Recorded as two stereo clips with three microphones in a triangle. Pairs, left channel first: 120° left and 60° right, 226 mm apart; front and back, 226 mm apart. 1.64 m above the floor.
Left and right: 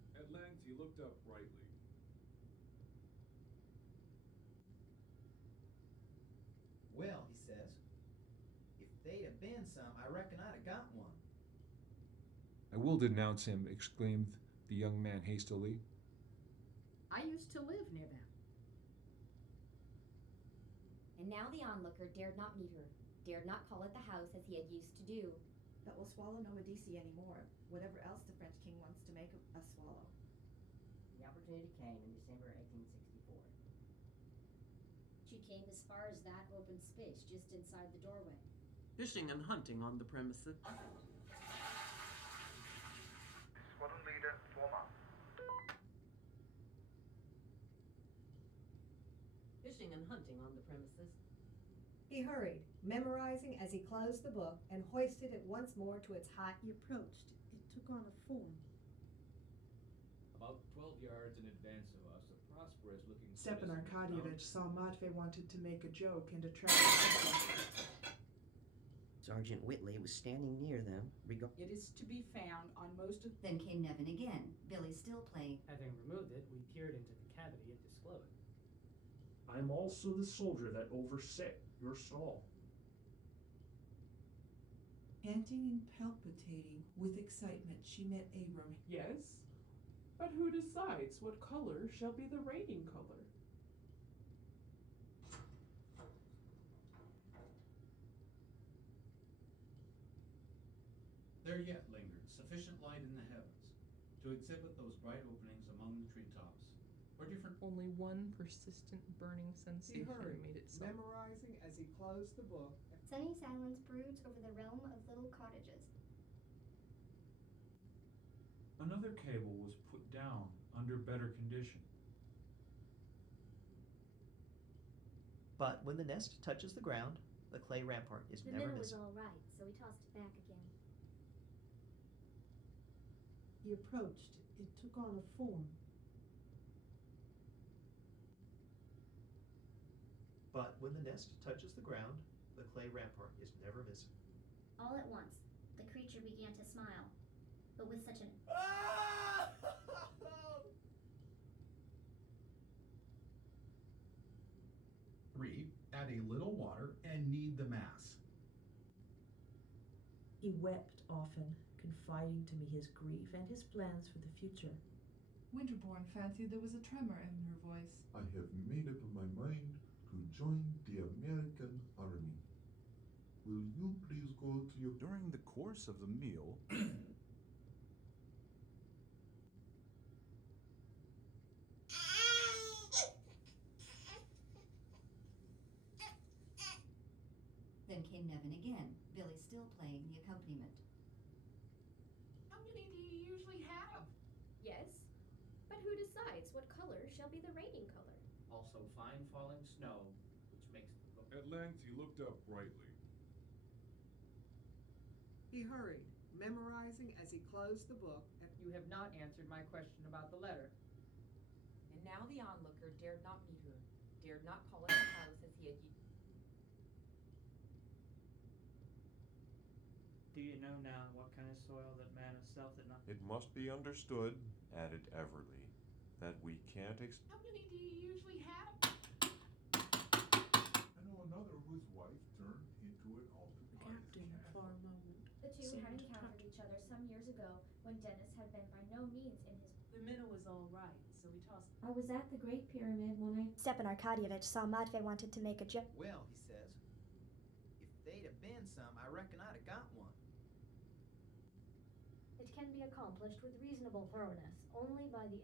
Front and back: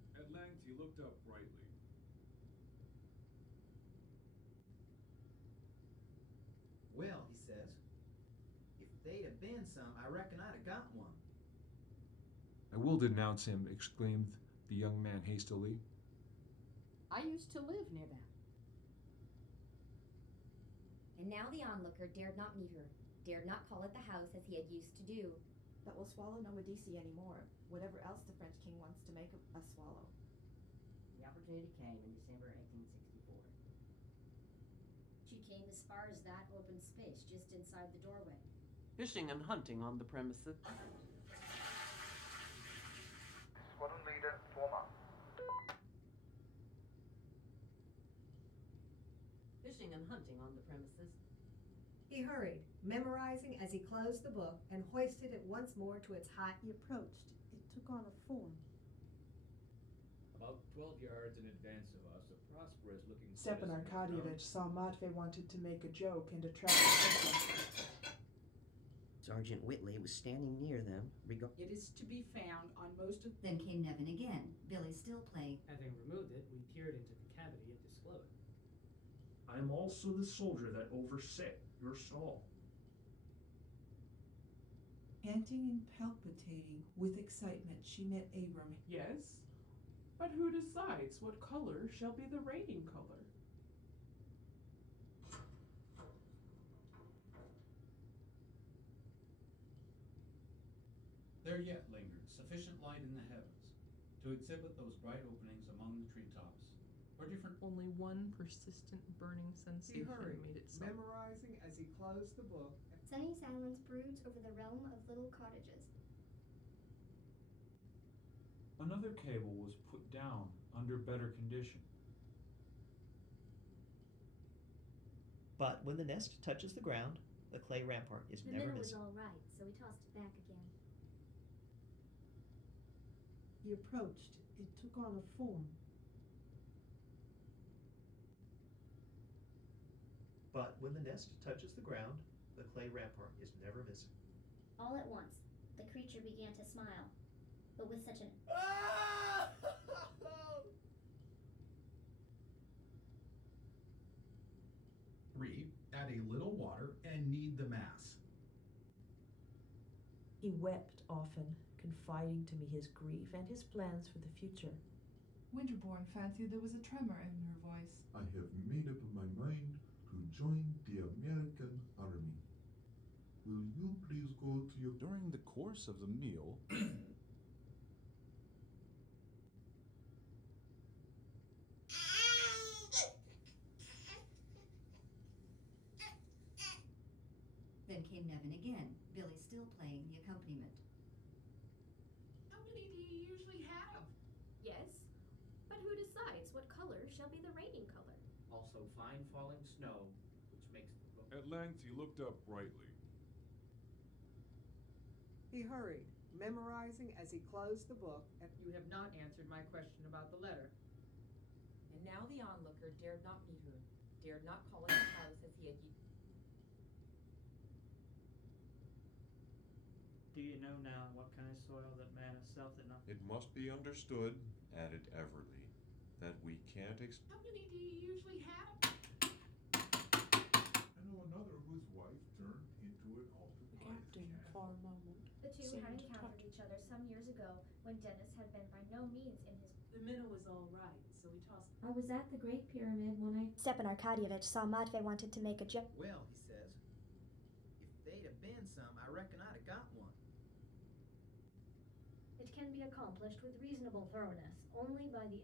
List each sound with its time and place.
0.1 s a man speaking: 170° right, 1.9 m
6.9 s a man speaking: 175° left, 1.4 m
12.7 s a man speaking: 10° right, 0.5 m
17.1 s a woman speaking: 115° left, 0.7 m
21.2 s a woman speaking: 120° right, 1.2 m
25.9 s a woman speaking: 110° right, 0.9 m
31.1 s a man speaking: 165° right, 2.5 m
35.3 s a woman speaking: 165° right, 4 m
39.0 s a woman speaking: 95° left, 0.5 m
40.6 s a toilet flushing: 155° right, 2.5 m
43.5 s a man speaking: 75° right, 0.8 m
49.6 s a woman speaking: 155° right, 3 m
52.1 s a woman speaking: 175° right, 1.9 m
56.6 s a woman speaking: 75° left, 0.7 m
60.3 s a man speaking: 125° right, 0.8 m
63.4 s a woman speaking: 75° right, 1.2 m
66.7 s breaking glass: 15° left, 1.4 m
69.2 s a man speaking: 25° right, 0.5 m
71.6 s a woman speaking: 155° right, 1.9 m
73.4 s a woman speaking: 145° right, 2 m
75.7 s a man speaking: 40° left, 1.5 m
79.5 s a man speaking: 170° right, 3 m
85.2 s a woman speaking: 120° right, 2 m
88.9 s a woman speaking: 165° right, 2.5 m
95.2 s a cupboard door: 170° right, 3 m
101.4 s a man speaking: 120° right, 2 m
107.6 s a woman speaking: 10° right, 0.6 m
109.9 s a woman speaking: 170° right, 3 m
113.1 s a woman speaking: 145° right, 3 m
118.8 s a man speaking: 65° right, 1.1 m
125.6 s a man speaking: 125° right, 0.8 m
128.4 s a woman speaking: 145° right, 2.5 m
133.6 s a woman speaking: 130° right, 3 m
140.5 s a man speaking: 130° right, 2.5 m
144.8 s a woman speaking: 60° right, 1.2 m
148.5 s crying: 140° right, 1.7 m
155.3 s a man speaking: 145° right, 4 m
160.4 s a woman speaking: 90° left, 0.8 m
165.5 s a woman speaking: 115° right, 2 m
168.1 s a man speaking: 160° right, 2 m
175.0 s a man speaking: 125° right, 0.5 m
176.7 s throat clearing: 165° right, 2 m
181.9 s a baby crying: 135° right, 4 m
187.9 s a woman speaking: 130° right, 3 m
192.5 s a woman speaking: 140° right, 4.5 m
194.6 s a woman speaking: 170° left, 1.1 m
198.5 s a man speaking: 150° right, 4 m
201.3 s a man speaking: 90° right, 0.7 m
205.5 s a woman speaking: 105° left, 0.6 m
208.6 s a woman speaking: 155° right, 1.6 m
211.9 s a woman speaking: 145° right, 2.0 m
214.9 s hammering: 155° right, 3.5 m
220.3 s a man speaking: 10° right, 0.8 m
223.1 s a man speaking: 40° left, 0.6 m
227.3 s a woman speaking: 145° right, 1.5 m
228.8 s typing on a keyboard: 45° left, 0.6 m
230.9 s a man speaking: 135° right, 1.7 m
233.7 s a woman speaking: 120° left, 0.7 m
235.4 s a woman speaking: 165° right, 2 m
239.9 s a woman speaking: 150° right, 3.5 m
241.8 s a woman speaking: 135° right, 1.7 m
243.6 s a woman speaking: 120° right, 0.6 m
245.9 s a man speaking: 150° right, 1.0 m
252.4 s a woman speaking: 140° right, 4 m